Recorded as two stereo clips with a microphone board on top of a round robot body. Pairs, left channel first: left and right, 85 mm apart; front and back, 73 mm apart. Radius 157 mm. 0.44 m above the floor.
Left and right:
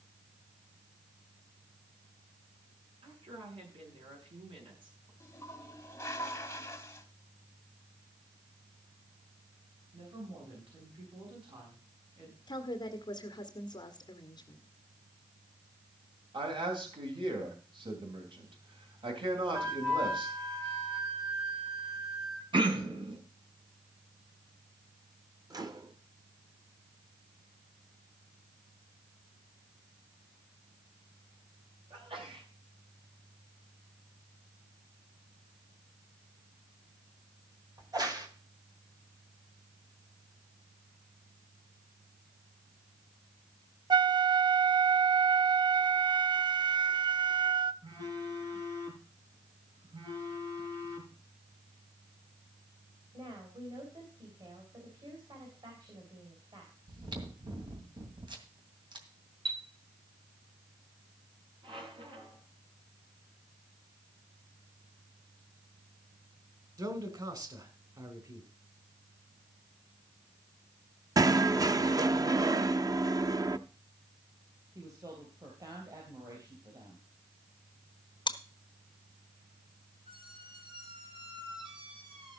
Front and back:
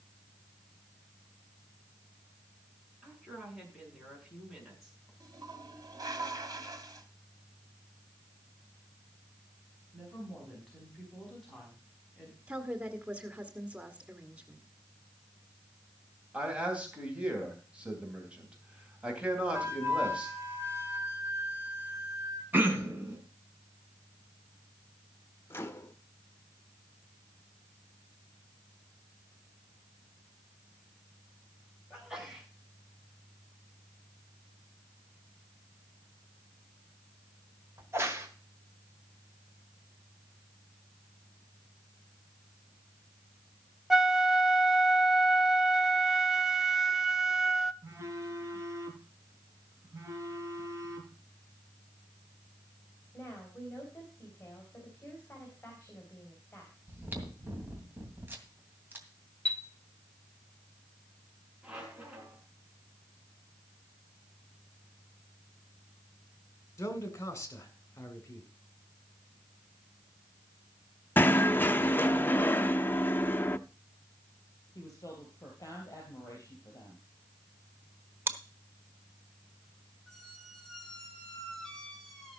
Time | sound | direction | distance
3.0 | a woman speaking | 90° right | 6.5 m
5.2 | a toilet flushing | 150° left | 2.0 m
9.9 | a woman speaking | 85° right | 5.5 m
12.5 | a woman speaking | 110° left | 1.8 m
16.3 | a man speaking | 105° right | 3 m
19.5 | a flute | 125° right | 3.5 m
22.5 | throat clearing | 115° right | 2.5 m
25.5 | a microwave | 55° right | 1.4 m
31.9 | a sneeze | 100° right | 5.5 m
37.8 | a crack | 125° right | 2.5 m
43.9 | a flute | 100° right | 0.9 m
47.8 | a phone buzzing | 130° right | 3 m
53.1 | a woman speaking | 65° right | 4 m
56.9 | chewing | 115° right | 2.5 m
59.5 | a chime | 80° right | 1.7 m
61.6 | a squeak | 105° right | 3.5 m
66.8 | a man speaking | 50° right | 3 m
71.2 | knocking | 60° right | 0.8 m
74.8 | a woman speaking | 45° right | 4 m
78.3 | chewing | 120° left | 1.3 m
80.1 | a squeak | 85° right | 3 m